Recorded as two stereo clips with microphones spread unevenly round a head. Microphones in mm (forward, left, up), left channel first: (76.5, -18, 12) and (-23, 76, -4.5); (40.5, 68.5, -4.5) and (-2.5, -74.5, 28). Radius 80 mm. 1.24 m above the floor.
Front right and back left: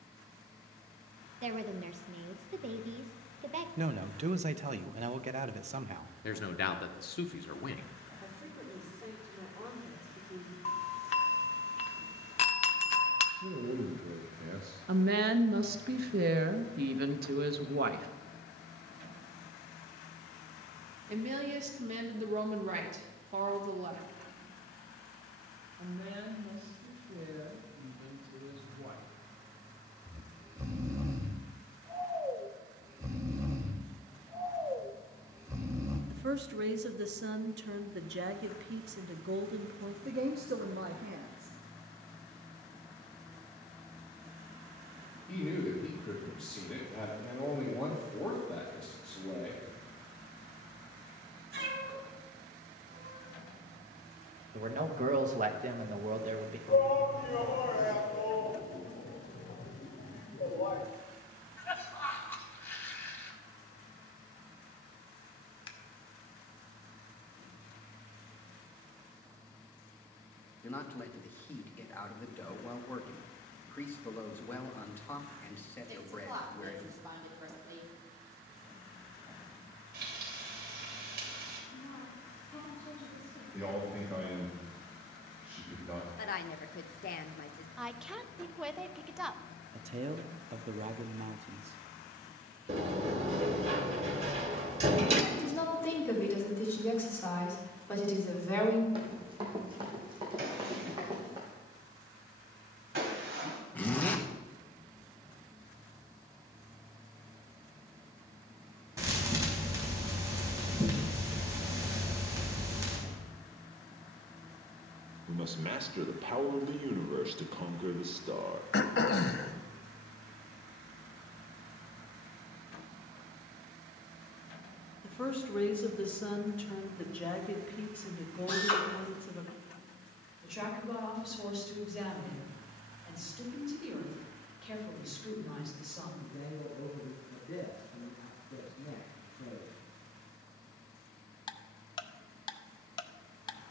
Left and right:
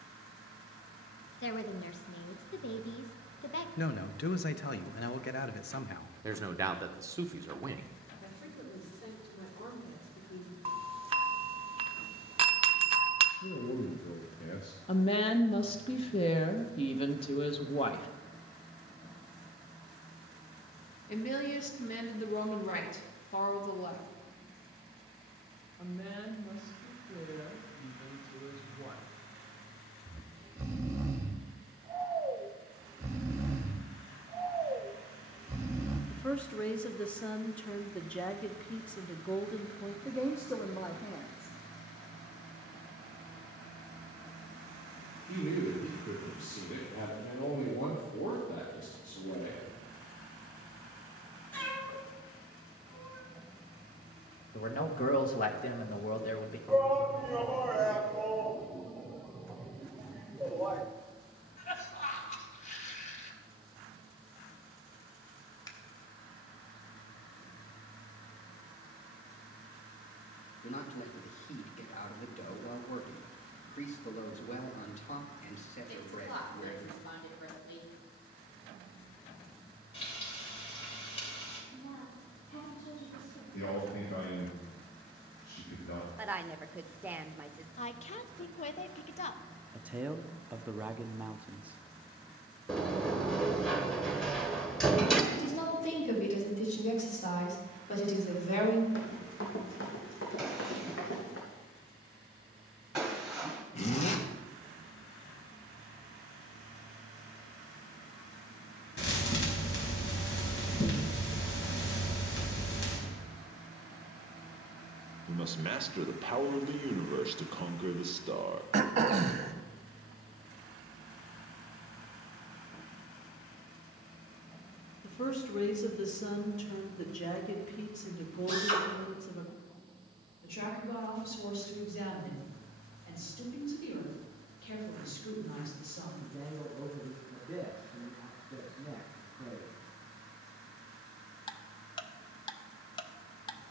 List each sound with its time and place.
1.4 s a woman speaking: 100° left, 0.8 m
3.8 s a man speaking: 95° left, 0.6 m
6.2 s a man speaking: 35° right, 0.7 m
8.2 s a woman speaking: 65° left, 4 m
10.7 s a doorbell: 60° right, 0.6 m
13.4 s a man speaking: 115° left, 0.9 m
14.9 s a woman speaking: 130° left, 0.8 m
21.1 s a woman speaking: 110° left, 1.6 m
25.8 s a woman speaking: 160° left, 1.5 m
30.1 s snoring: 155° right, 0.9 m
36.1 s a woman speaking: 155° left, 0.7 m
40.0 s a woman speaking: 145° left, 0.8 m
45.3 s a man speaking: 40° left, 2.5 m
51.5 s a cat meowing: 155° left, 3.5 m
54.5 s a man speaking: 110° left, 1.2 m
56.7 s a shout: 15° right, 2 m
61.6 s a cough: 30° left, 2.5 m
65.7 s scissors: 5° left, 1.5 m
70.6 s a man speaking: 30° left, 1.7 m
75.9 s a woman speaking: 70° left, 3.5 m
79.9 s frying: 135° left, 3.5 m
81.7 s a woman speaking: 30° left, 4 m
83.5 s a man speaking: 60° left, 3 m
86.2 s a woman speaking: 30° right, 0.8 m
87.8 s a woman speaking: 55° left, 0.8 m
89.7 s a man speaking: 165° left, 0.5 m
92.7 s a sliding door: 175° left, 1.2 m
95.3 s a woman speaking: 30° left, 3 m
99.0 s running footsteps: 85° left, 3 m; by 101.4 s 80° left, 4.5 m
100.4 s a gunshot: 170° left, 2.5 m
103.8 s a zipper: 40° left, 1.4 m
109.0 s a thud: 70° left, 4.5 m
115.3 s a man speaking: 165° right, 0.7 m
118.7 s throat clearing: 55° right, 0.8 m
125.0 s a woman speaking: 35° left, 2.5 m
128.5 s a drill: 35° left, 6.5 m
130.4 s a woman speaking: 50° left, 6 m
136.2 s a man speaking: 30° right, 1.9 m
141.5 s ticking: 10° left, 0.7 m